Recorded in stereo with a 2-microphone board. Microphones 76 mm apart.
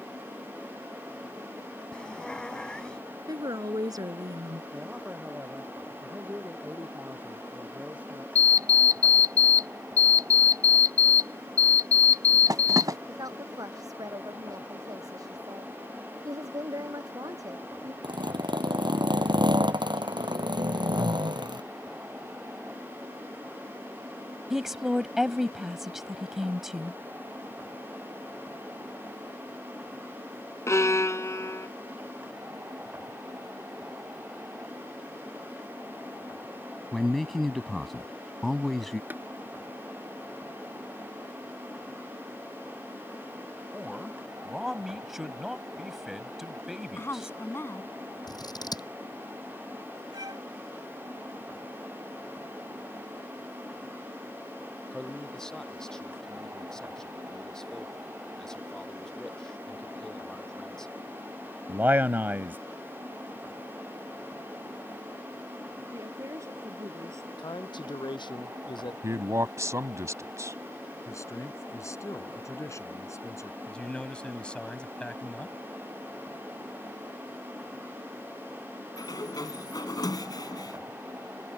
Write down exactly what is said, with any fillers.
They were always early in them. The offer, however, one hundred eighty thousand for a very short. He felt the flush spread over her neck and face as she said, "He has been very much wanted." He explored every passage that he came to. When making a deposit, always re- Or, raw meat should not be fed to babies. As for now. Karluni besought his chief to make an exception in Lola's favor, as her father was rich and could pay a large ransom. Lionized. Time to duration is at... He had walked some distance. His strength is still a tradition in Spencer. Did you notice any signs of packing up?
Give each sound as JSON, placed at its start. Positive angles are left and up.
{"t": 1.9, "sound": "a squeak", "side_deg": 10}
{"t": 3.3, "sound": "a woman speaking", "side_deg": -55}
{"t": 4.7, "sound": "a man speaking", "side_deg": -20}
{"t": 8.3, "sound": "an alarm clock", "side_deg": -55}
{"t": 13.1, "sound": "a woman speaking", "side_deg": -50}
{"t": 18.0, "sound": "a zipper", "side_deg": -80}
{"t": 24.5, "sound": "a woman speaking", "side_deg": -5}
{"t": 30.7, "sound": "a violin", "side_deg": 40}
{"t": 36.9, "sound": "a man speaking", "side_deg": 0}
{"t": 39.1, "sound": "tapping", "side_deg": -25}
{"t": 43.7, "sound": "a man speaking", "side_deg": -5}
{"t": 47.0, "sound": "a woman speaking", "side_deg": 35}
{"t": 48.3, "sound": "scissors", "side_deg": 60}
{"t": 50.1, "sound": "a violin", "side_deg": -60}
{"t": 54.9, "sound": "a man speaking", "side_deg": 10}
{"t": 61.7, "sound": "a man speaking", "side_deg": -25}
{"t": 65.9, "sound": "a woman speaking", "side_deg": -40}
{"t": 67.4, "sound": "a man speaking", "side_deg": 85}
{"t": 69.0, "sound": "a man speaking", "side_deg": -40}
{"t": 71.0, "sound": "a man speaking", "side_deg": 40}
{"t": 73.7, "sound": "a man speaking", "side_deg": 15}
{"t": 79.0, "sound": "a sliding door", "side_deg": 60}